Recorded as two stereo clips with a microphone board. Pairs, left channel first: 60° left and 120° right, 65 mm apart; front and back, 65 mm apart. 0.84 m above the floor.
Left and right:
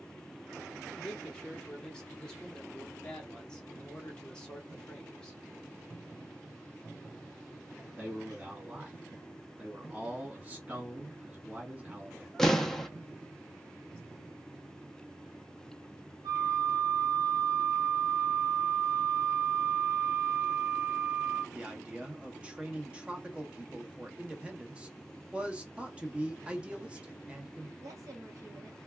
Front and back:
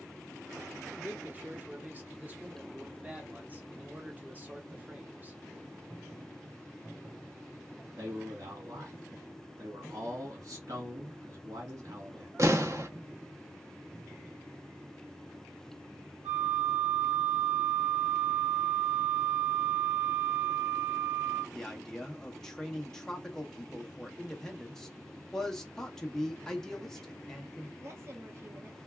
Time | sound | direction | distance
1.0 | a man speaking | 135° left | 0.9 m
8.0 | a man speaking | straight behind | 1.7 m
12.4 | an explosion | 145° left | 0.6 m
16.2 | a flute | 120° right | 0.9 m
21.5 | a man speaking | 75° right | 0.7 m
27.8 | a woman speaking | 135° right | 0.9 m